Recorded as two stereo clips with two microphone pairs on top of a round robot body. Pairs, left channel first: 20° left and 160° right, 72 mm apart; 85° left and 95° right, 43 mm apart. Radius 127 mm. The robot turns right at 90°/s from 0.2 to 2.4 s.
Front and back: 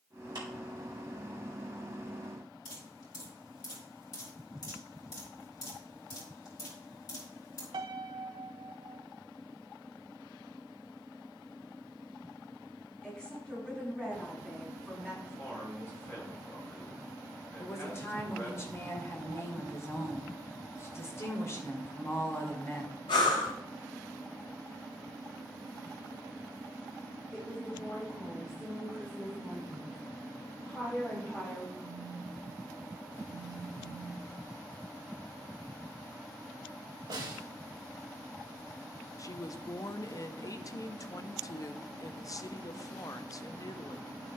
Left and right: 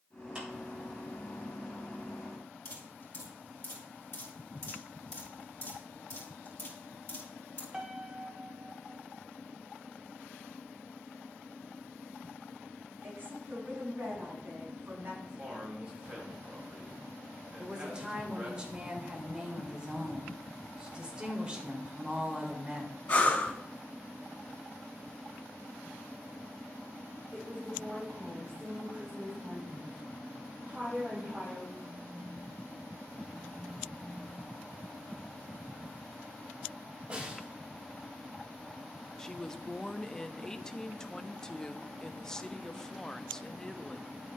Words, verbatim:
Except the ribbon red, I beg, for nothing. Farm was a family property. There was a time when each man had a name of his own, to distinguish him from all other men. It was the boy home, singing Christmas morning, higher and higher. She was born in eighteen twenty-two in the city of Florence in Italy.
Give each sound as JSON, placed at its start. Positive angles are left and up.
{"t": 0.3, "sound": "a clap", "azimuth_deg": -170, "distance_m": 3.5}
{"t": 2.6, "sound": "dripping", "azimuth_deg": 45, "distance_m": 5.0}
{"t": 7.7, "sound": "a piano", "azimuth_deg": -170, "distance_m": 0.6}
{"t": 13.0, "sound": "a woman speaking", "azimuth_deg": -55, "distance_m": 6.0}
{"t": 15.2, "sound": "a man speaking", "azimuth_deg": -30, "distance_m": 5.5}
{"t": 17.6, "sound": "a woman speaking", "azimuth_deg": -25, "distance_m": 2.5}
{"t": 23.1, "sound": "breathing", "azimuth_deg": 30, "distance_m": 1.0}
{"t": 27.3, "sound": "a woman speaking", "azimuth_deg": -50, "distance_m": 6.0}
{"t": 31.8, "sound": "a phone buzzing", "azimuth_deg": -20, "distance_m": 6.0}
{"t": 37.1, "sound": "a snare drum", "azimuth_deg": -155, "distance_m": 2.5}
{"t": 39.2, "sound": "a woman speaking", "azimuth_deg": 10, "distance_m": 0.8}